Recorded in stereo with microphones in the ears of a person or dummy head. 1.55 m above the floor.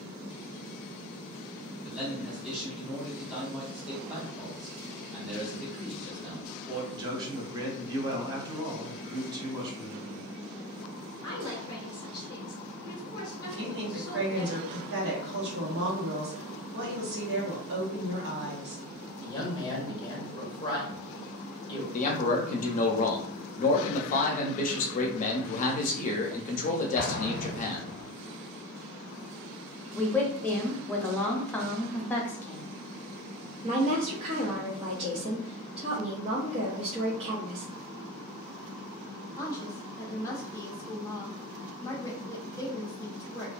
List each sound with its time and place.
1.8 s a man speaking: centre (ahead or behind), 0.9 m
6.9 s a man speaking: 15° right (ahead or behind), 0.8 m
11.2 s a woman speaking: 25° left (ahead or behind), 1.0 m
13.5 s a woman speaking: 55° right (ahead or behind), 1.1 m
19.2 s a man speaking: 25° left (ahead or behind), 1.1 m
21.9 s a man speaking: 35° left (ahead or behind), 0.5 m
27.0 s an explosion: 65° left (ahead or behind), 0.6 m
29.9 s a woman speaking: 5° left (ahead or behind), 0.6 m
33.6 s a woman speaking: 30° right (ahead or behind), 0.8 m
39.4 s a woman speaking: 20° left (ahead or behind), 0.7 m